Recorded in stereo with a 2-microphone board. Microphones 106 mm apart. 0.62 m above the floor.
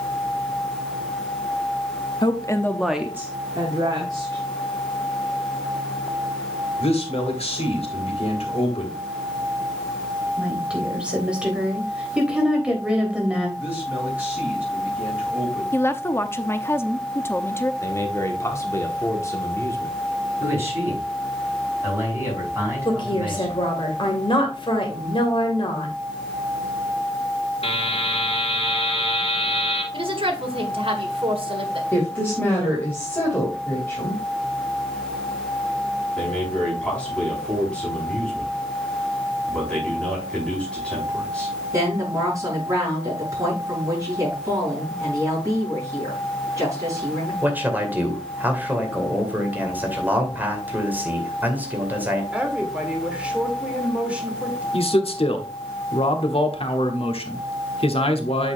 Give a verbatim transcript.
Hope in the light and rest. This Melek seized and began to open. My dear, said Mister Gray, you cannot get rid of the net. This Melek seized and began to open. He left the watch with my cousin, who told me to... They may very possibly afford some amusement. Who is she? A lady of refined... Look here, said Robert. I'm not frightened. No, I'm not. It is a dreadful thing to have you forced to live there. If this matter is settled, Rachel... They may very possibly afford some amusement, but they do not conduce to temperance. Then the marks on the ground at the point from which he had fallen and the L B were here, just as he remembered. What shall I do? How shall I go over again such a long path through the sea, unskilled as I am? Everybody was shortly in motion for... He stood still, robbed of all power of motion, his eyes wide.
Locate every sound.
2.2 s a woman speaking: 45° left (ahead or behind), 1.0 m; by 4.4 s 45° right (ahead or behind), 2.5 m
6.8 s a man speaking: 70° left (ahead or behind), 3 m
10.4 s a woman speaking: 10° right (ahead or behind), 3.5 m
13.6 s a man speaking: 15° right (ahead or behind), 6 m
15.7 s a woman speaking: 25° left (ahead or behind), 0.7 m
17.8 s a man speaking: 25° left (ahead or behind), 1.8 m
20.4 s a man speaking: 25° right (ahead or behind), 5.5 m
22.9 s a woman speaking: 50° left (ahead or behind), 2.5 m
27.6 s a buzzer: 70° left (ahead or behind), 1.7 m
29.9 s a woman speaking: 60° right (ahead or behind), 1.7 m
31.9 s a woman speaking: 15° left (ahead or behind), 3 m
36.2 s a man speaking: 5° left (ahead or behind), 4.5 m
41.7 s a woman speaking: 30° right (ahead or behind), 5.5 m
47.4 s a man speaking: 20° right (ahead or behind), 2.5 m
52.3 s a woman speaking: 15° right (ahead or behind), 2.0 m
54.7 s a man speaking: 65° left (ahead or behind), 1.2 m